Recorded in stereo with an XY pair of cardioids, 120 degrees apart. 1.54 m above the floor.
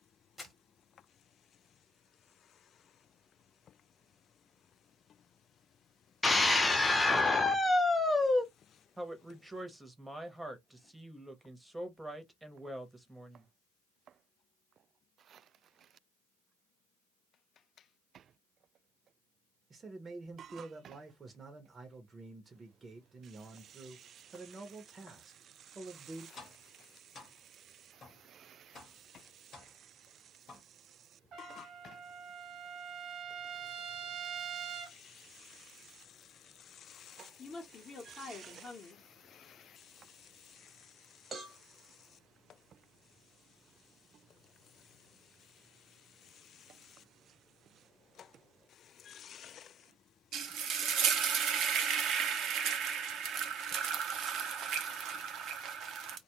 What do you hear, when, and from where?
0.4 s crumpling: 15° left, 0.9 m
6.2 s a scream: 15° left, 0.7 m
9.0 s a woman speaking: 10° right, 0.8 m
19.7 s a man speaking: 25° right, 0.6 m
26.4 s tapping: 40° left, 0.9 m
31.3 s a trumpet: 55° right, 0.5 m
37.4 s a woman speaking: 35° left, 0.7 m
41.3 s a cowbell: 25° right, 0.8 m
50.3 s frying: 55° right, 0.5 m